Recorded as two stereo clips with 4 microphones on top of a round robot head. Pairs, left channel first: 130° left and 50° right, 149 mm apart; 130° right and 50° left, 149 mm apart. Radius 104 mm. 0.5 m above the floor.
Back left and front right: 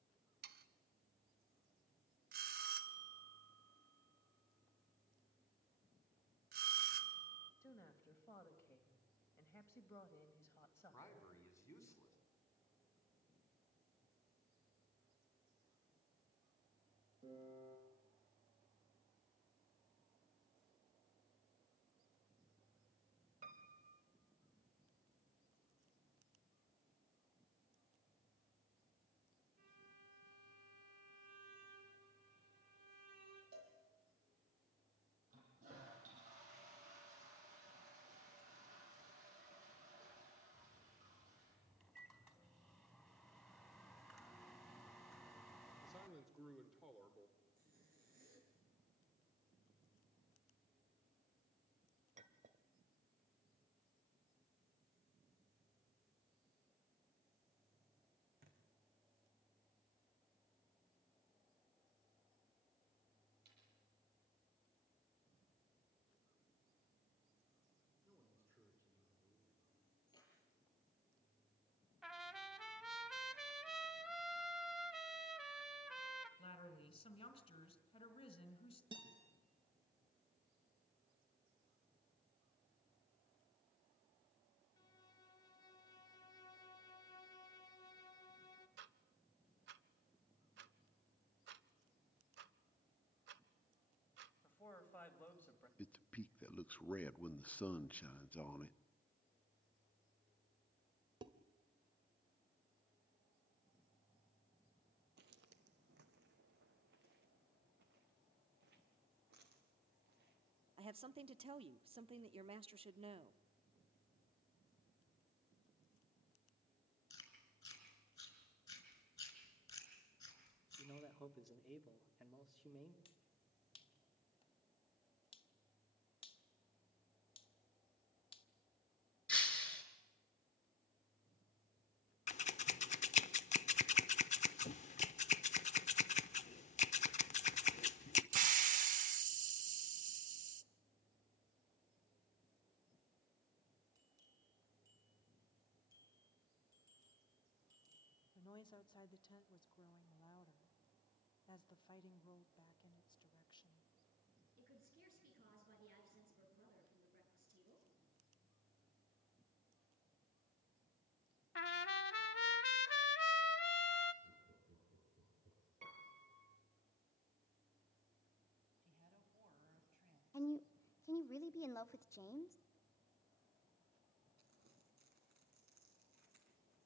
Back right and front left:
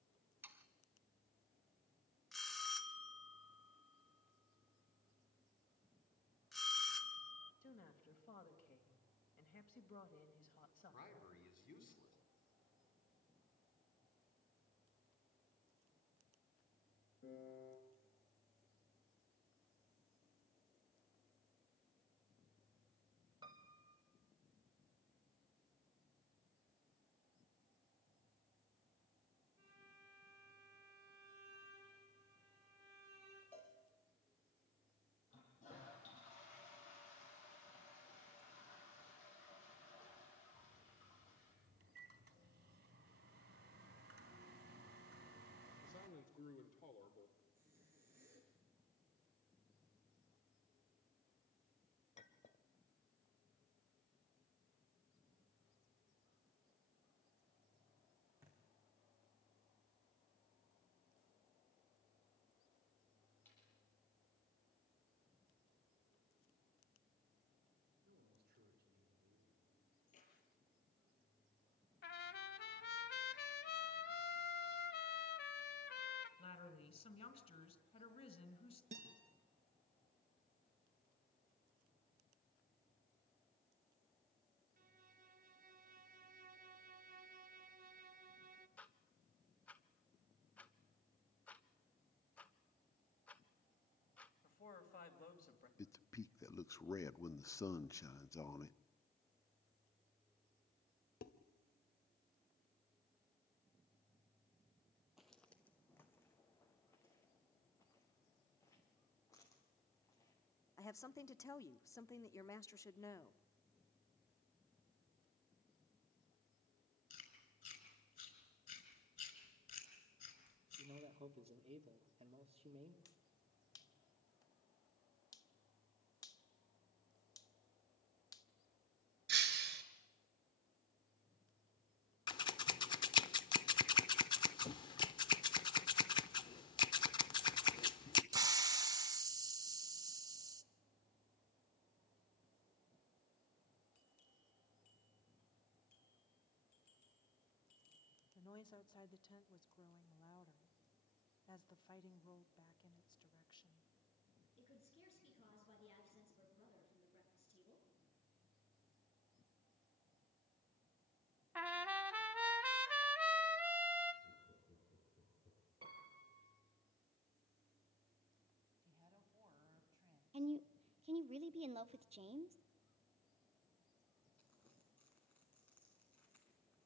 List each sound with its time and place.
0.4 s sawing: 25° right, 1.0 m
2.3 s a bell: 40° right, 1.2 m
7.6 s a woman speaking: 160° right, 2.5 m
10.9 s a man speaking: 160° right, 4.5 m
17.2 s a piano: 110° right, 6.5 m
23.4 s a piano: 10° right, 1.4 m
29.6 s a violin: 15° right, 6.5 m
33.5 s a cowbell: 50° right, 5.5 m
35.3 s a toilet flushing: 85° right, 8.5 m
40.5 s a microwave: 40° left, 4 m
45.8 s a man speaking: 140° right, 2 m
47.5 s a zipper: 25° right, 8 m
52.2 s a clink: 85° right, 1.8 m
58.4 s a thud: 25° right, 5 m
63.5 s a dropped coin: 50° right, 7.5 m
68.0 s a man speaking: 25° left, 5.5 m
70.1 s keys jangling: 165° right, 8.5 m
72.0 s a trumpet: 140° right, 1.4 m
76.4 s a woman speaking: 175° right, 4 m
78.9 s a guitar: 10° left, 4.5 m
84.8 s a violin: 65° left, 1.1 m
88.8 s ticking: 50° right, 0.5 m
94.4 s a man speaking: 155° right, 3.5 m
95.8 s a man speaking: 165° right, 0.7 m
101.2 s dishes clattering: 110° right, 1.5 m
105.2 s footsteps: 35° right, 0.7 m; by 110.4 s 60° right, 6.5 m
110.8 s a woman speaking: 70° right, 0.9 m
117.1 s chewing: 165° right, 5.5 m
120.8 s a man speaking: 40° left, 1.7 m
123.0 s a finger snap: 170° left, 1.5 m
129.3 s breaking glass: 50° left, 2.5 m
132.3 s scissors: 170° left, 0.6 m
138.3 s a hiss: 15° right, 0.5 m
143.9 s a bell: 115° right, 7.5 m
148.3 s a woman speaking: straight behind, 1.2 m
154.6 s a woman speaking: 80° right, 9 m
161.6 s a trumpet: 130° left, 0.5 m
164.2 s laughter: 70° right, 7.5 m
165.8 s a piano: 10° right, 5 m
168.8 s a woman speaking: 15° right, 4 m
170.3 s a woman speaking: 65° left, 0.8 m
174.4 s crumpling: 50° right, 4 m